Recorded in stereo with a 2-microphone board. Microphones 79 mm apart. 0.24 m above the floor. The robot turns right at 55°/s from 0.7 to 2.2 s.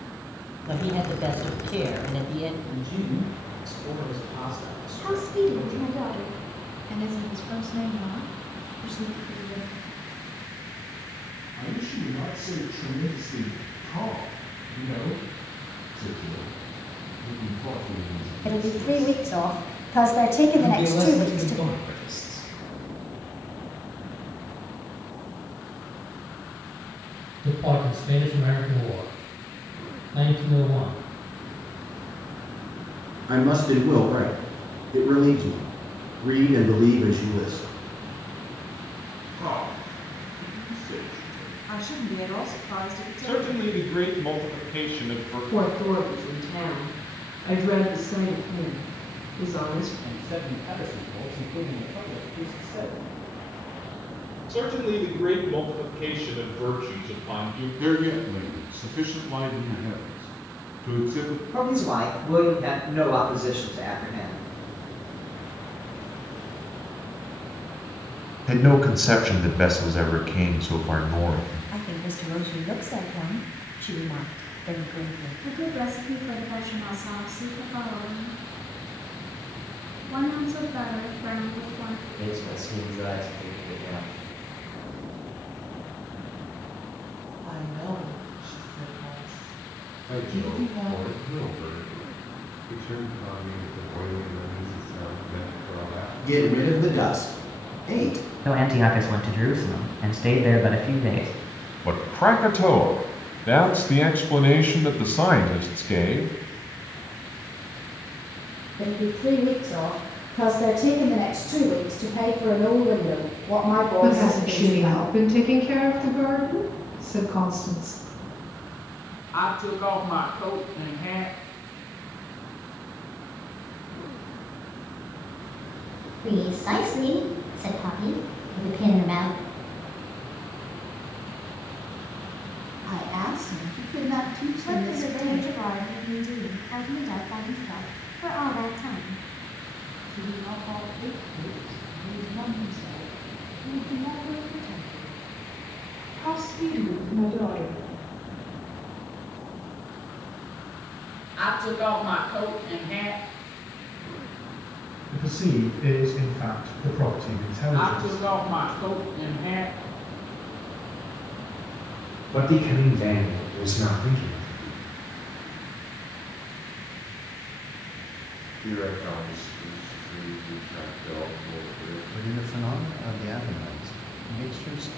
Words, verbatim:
But he had the best of care, and at the end, in June, explored his pasta. How sweet of my daughter. And is it his first name, Mom? Pursued the pretty girl. I wish you were not so tremendously tall, you know, said Jill, looking thoughtfully into It'll be three weeks off, plus they're taking the next two weeks to... Took part in the Spanish-American War, nineteen oh one. I must and will write. It relieves me. Read and believe as you list. Oh, I shouldn't be at all surprised if it's certainly the great multiplication of Poor Thorpe is in town. I dread the sight of him. His honest and seven Patterson folks, including a couple of priests, said. Certainly the great multiplication of virtues upon you. There yet, lady, sufficient light in the heavens to exhibit. From his wife, William had no opposition to apprehend. Had no conception that vessels ever came so far north. I think Mister Rosie looks like one, she remarked very gravely. A good recipe for the bechamel sauce is the following. One ounce of butter browned with one. Makes my skin dry to think of it now. I know, she said once. By Jove, you know? No, Bert. He turned upon me with an oily and uneasy sound meant for a laugh. Get rid of the dust. Eight. So Antiochus went to Jerusalem and stayed there but a few days. But Krakatoa, that's the explanation that the scientists gave. It'll be three weeks off, plus they're taking the next two weeks to pay for an old window, what my boy but hasn't she not been taking care of the garden? Said Constance. I took off my coat and hat. Precisely, said Poppy, with a pin in her mouth. I asked him if he could not teach them this to arrange a garden indeed, out in the dark by himself, for all that time. Should he lop off eight coats and use one himself, he would be more well protected. How speedy with my daughter. I took off my coat and hat. To perceive is, in fact, the property of intelligence. I took off my coat and hat. But becoming Daniel was not thinking of him. Here I found the spruce tree which I felled forthwith. But in the phenomena of the Ammonites, mixtures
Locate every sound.
0.7 s a man speaking: 25° right (ahead or behind), 1.1 m; by 2.5 s 10° right (ahead or behind), 1.1 m
2.6 s a man speaking: 60° right (ahead or behind), 3.5 m
5.0 s a woman speaking: centre (ahead or behind), 2.0 m
6.9 s a woman speaking: 10° left (ahead or behind), 1.1 m
11.6 s a man speaking: 35° left (ahead or behind), 2.5 m
18.4 s a woman speaking: 35° left (ahead or behind), 1.1 m
20.6 s a man speaking: 70° left (ahead or behind), 3 m
27.4 s a man speaking: 55° right (ahead or behind), 4 m
33.3 s a man speaking: 70° right (ahead or behind), 2.5 m
39.4 s a man speaking: 50° right (ahead or behind), 2.5 m
41.7 s a woman speaking: 50° left (ahead or behind), 2.0 m
43.2 s a man speaking: 25° left (ahead or behind), 1.4 m
45.5 s a woman speaking: 55° left (ahead or behind), 2.5 m
50.0 s a man speaking: 35° right (ahead or behind), 1.6 m
54.5 s a man speaking: centre (ahead or behind), 4.5 m
57.8 s a man speaking: 25° right (ahead or behind), 1.9 m
61.5 s a man speaking: 10° right (ahead or behind), 3 m
68.5 s a man speaking: 5° right (ahead or behind), 1.3 m
71.7 s a woman speaking: 25° left (ahead or behind), 1.1 m
75.4 s a woman speaking: 45° right (ahead or behind), 2.5 m
82.1 s a man speaking: 30° left (ahead or behind), 3.5 m
87.4 s a woman speaking: 10° right (ahead or behind), 1.8 m
90.1 s a man speaking: 30° left (ahead or behind), 4 m
96.2 s a man speaking: 40° left (ahead or behind), 2.0 m
98.5 s a man speaking: 15° right (ahead or behind), 1.2 m
101.8 s a man speaking: 20° left (ahead or behind), 1.0 m
108.8 s a woman speaking: 50° left (ahead or behind), 4 m
114.0 s a woman speaking: centre (ahead or behind), 3.5 m
119.3 s a woman speaking: 35° left (ahead or behind), 1.7 m
126.2 s a woman speaking: 20° right (ahead or behind), 2 m
132.9 s a woman speaking: 55° right (ahead or behind), 2 m
134.7 s a woman speaking: 45° left (ahead or behind), 1.5 m
140.1 s a woman speaking: 45° right (ahead or behind), 2 m
146.2 s a woman speaking: 5° right (ahead or behind), 4 m
151.4 s a woman speaking: 5° left (ahead or behind), 4.5 m
155.1 s a man speaking: 15° left (ahead or behind), 4.5 m
157.7 s a woman speaking: 60° right (ahead or behind), 4 m
162.3 s a man speaking: 60° left (ahead or behind), 4 m
168.6 s a man speaking: 35° left (ahead or behind), 3.5 m
172.1 s a man speaking: 10° right (ahead or behind), 1.1 m